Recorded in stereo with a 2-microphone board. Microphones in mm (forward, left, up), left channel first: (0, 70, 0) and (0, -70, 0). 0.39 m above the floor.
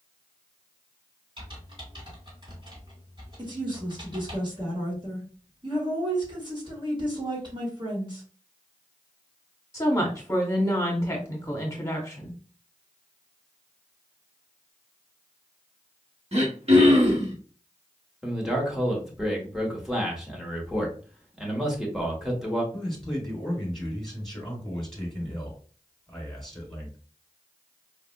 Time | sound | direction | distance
1.4 | typing on a keyboard | 40° right (ahead or behind) | 2 m
3.4 | a woman speaking | 35° right (ahead or behind) | 1.3 m
9.7 | a woman speaking | 20° left (ahead or behind) | 1.0 m
16.3 | throat clearing | 45° right (ahead or behind) | 1.2 m
18.2 | a man speaking | 5° right (ahead or behind) | 1.0 m
22.7 | a man speaking | 5° left (ahead or behind) | 1.4 m